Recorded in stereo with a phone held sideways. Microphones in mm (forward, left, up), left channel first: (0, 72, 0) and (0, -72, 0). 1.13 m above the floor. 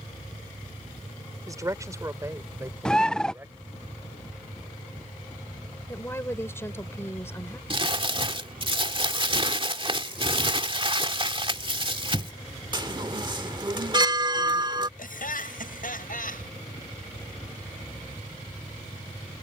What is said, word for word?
His directions were obeyed. They then why were these gentle beings unhappy?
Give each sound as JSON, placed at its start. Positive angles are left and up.
{"t": 1.5, "sound": "a man speaking", "side_deg": -25}
{"t": 2.9, "sound": "a bird", "side_deg": 5}
{"t": 5.9, "sound": "a woman speaking", "side_deg": 15}
{"t": 7.7, "sound": "crumpling", "side_deg": -40}
{"t": 12.7, "sound": "a chime", "side_deg": -30}
{"t": 15.0, "sound": "laughter", "side_deg": 75}